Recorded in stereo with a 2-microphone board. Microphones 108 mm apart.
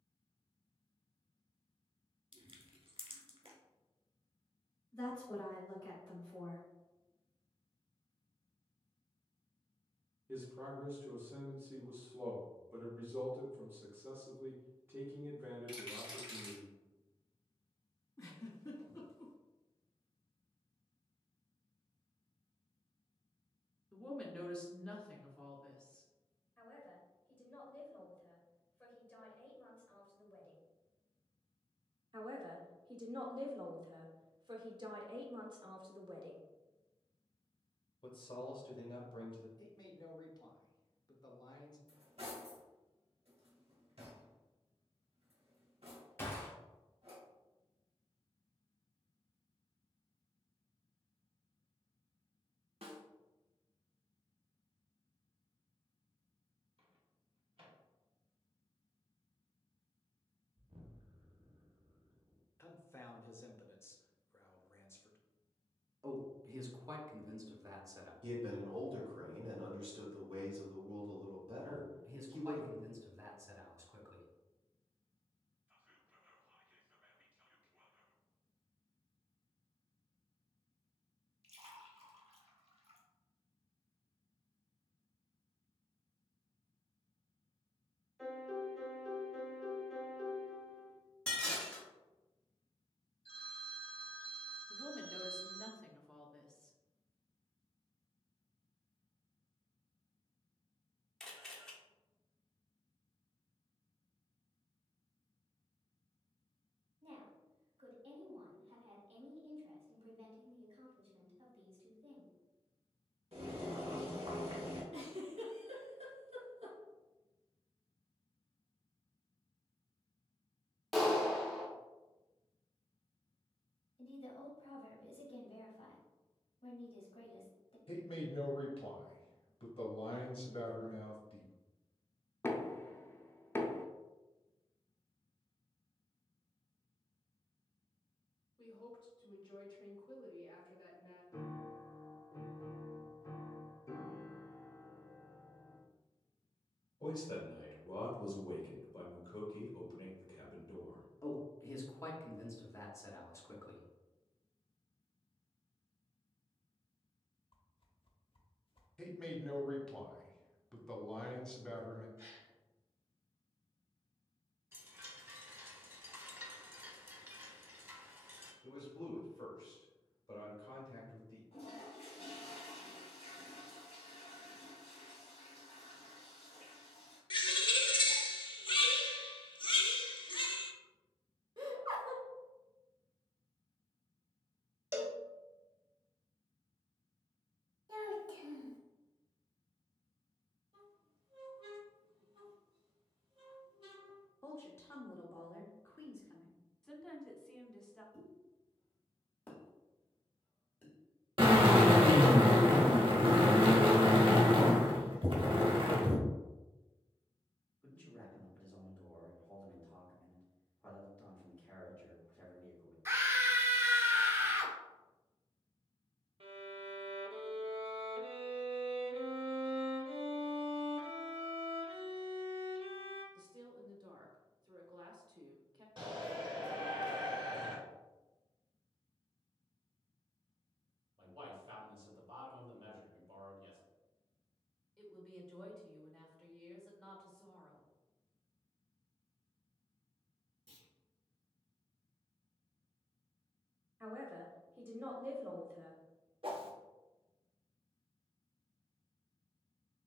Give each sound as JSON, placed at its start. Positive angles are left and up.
{"t": 2.3, "sound": "crushing", "side_deg": -60, "distance_m": 1.0}
{"t": 4.9, "sound": "a woman speaking", "side_deg": 35, "distance_m": 1.9}
{"t": 10.3, "sound": "a man speaking", "side_deg": -20, "distance_m": 0.9}
{"t": 15.7, "sound": "a rattle", "side_deg": -55, "distance_m": 1.7}
{"t": 18.2, "sound": "a giggle", "side_deg": 30, "distance_m": 1.4}
{"t": 23.9, "sound": "a woman speaking", "side_deg": 10, "distance_m": 1.1}
{"t": 26.6, "sound": "a man speaking", "side_deg": 15, "distance_m": 1.8}
{"t": 32.1, "sound": "a man speaking", "side_deg": -45, "distance_m": 1.0}
{"t": 38.0, "sound": "a man speaking", "side_deg": 50, "distance_m": 1.2}
{"t": 39.6, "sound": "a man speaking", "side_deg": 40, "distance_m": 0.9}
{"t": 41.9, "sound": "cutlery clinking", "side_deg": -70, "distance_m": 1.6}
{"t": 46.2, "sound": "a gunshot", "side_deg": 20, "distance_m": 1.4}
{"t": 52.8, "sound": "a snare drum", "side_deg": -70, "distance_m": 1.2}
{"t": 56.8, "sound": "a microwave", "side_deg": -55, "distance_m": 1.1}
{"t": 60.6, "sound": "an explosion", "side_deg": -75, "distance_m": 0.9}
{"t": 62.6, "sound": "a man speaking", "side_deg": 25, "distance_m": 0.7}
{"t": 66.0, "sound": "a man speaking", "side_deg": -30, "distance_m": 0.9}
{"t": 68.2, "sound": "a man speaking", "side_deg": -60, "distance_m": 1.7}
{"t": 71.7, "sound": "a man speaking", "side_deg": -30, "distance_m": 1.1}
{"t": 75.7, "sound": "whispering", "side_deg": -15, "distance_m": 0.8}
{"t": 81.4, "sound": "a splash", "side_deg": -75, "distance_m": 1.0}
{"t": 88.2, "sound": "a piano", "side_deg": 0, "distance_m": 1.5}
{"t": 91.3, "sound": "dishes clattering", "side_deg": 10, "distance_m": 1.3}
{"t": 93.2, "sound": "a phone ringing", "side_deg": 55, "distance_m": 1.2}
{"t": 94.7, "sound": "a woman speaking", "side_deg": 5, "distance_m": 0.8}
{"t": 101.2, "sound": "a camera shutter", "side_deg": 5, "distance_m": 1.2}
{"t": 107.0, "sound": "a woman speaking", "side_deg": -70, "distance_m": 2.0}
{"t": 113.3, "sound": "boiling", "side_deg": -80, "distance_m": 2.0}
{"t": 114.9, "sound": "a giggle", "side_deg": -80, "distance_m": 1.9}
{"t": 120.9, "sound": "a clap", "side_deg": 0, "distance_m": 1.1}
{"t": 124.0, "sound": "a woman speaking", "side_deg": 65, "distance_m": 2.0}
{"t": 127.9, "sound": "a man speaking", "side_deg": 60, "distance_m": 1.9}
{"t": 132.4, "sound": "knocking", "side_deg": 20, "distance_m": 0.5}
{"t": 138.6, "sound": "a woman speaking", "side_deg": 45, "distance_m": 2.0}
{"t": 141.3, "sound": "a piano", "side_deg": 30, "distance_m": 0.6}
{"t": 147.0, "sound": "a man speaking", "side_deg": 40, "distance_m": 2.0}
{"t": 151.2, "sound": "a man speaking", "side_deg": 25, "distance_m": 1.0}
{"t": 157.5, "sound": "a whoosh", "side_deg": 55, "distance_m": 0.7}
{"t": 159.0, "sound": "a man speaking", "side_deg": 5, "distance_m": 0.9}
{"t": 162.2, "sound": "a gasp", "side_deg": -25, "distance_m": 1.4}
{"t": 164.7, "sound": "a chime", "side_deg": -20, "distance_m": 0.7}
{"t": 168.6, "sound": "a man speaking", "side_deg": 40, "distance_m": 1.5}
{"t": 171.5, "sound": "a toilet flushing", "side_deg": 80, "distance_m": 1.2}
{"t": 177.3, "sound": "a bird", "side_deg": 50, "distance_m": 0.5}
{"t": 181.6, "sound": "laughter", "side_deg": -45, "distance_m": 1.8}
{"t": 184.9, "sound": "a cowbell", "side_deg": -20, "distance_m": 0.6}
{"t": 187.9, "sound": "a child speaking", "side_deg": -40, "distance_m": 1.2}
{"t": 190.7, "sound": "a squeak", "side_deg": -55, "distance_m": 1.6}
{"t": 194.4, "sound": "a woman speaking", "side_deg": 25, "distance_m": 0.8}
{"t": 196.8, "sound": "a woman speaking", "side_deg": 5, "distance_m": 0.9}
{"t": 198.1, "sound": "a pop", "side_deg": 15, "distance_m": 1.5}
{"t": 201.4, "sound": "a drill", "side_deg": -50, "distance_m": 1.1}
{"t": 207.8, "sound": "a man speaking", "side_deg": 15, "distance_m": 1.7}
{"t": 213.1, "sound": "a scream", "side_deg": -20, "distance_m": 0.8}
{"t": 216.4, "sound": "a violin", "side_deg": -60, "distance_m": 0.5}
{"t": 223.3, "sound": "a woman speaking", "side_deg": -40, "distance_m": 1.0}
{"t": 226.0, "sound": "a shout", "side_deg": -45, "distance_m": 1.7}
{"t": 231.2, "sound": "a man speaking", "side_deg": -60, "distance_m": 2.0}
{"t": 235.0, "sound": "a woman speaking", "side_deg": 5, "distance_m": 1.7}
{"t": 240.7, "sound": "a clunk", "side_deg": -80, "distance_m": 1.9}
{"t": 244.0, "sound": "a man speaking", "side_deg": -20, "distance_m": 0.8}
{"t": 246.4, "sound": "a whoosh", "side_deg": -55, "distance_m": 0.7}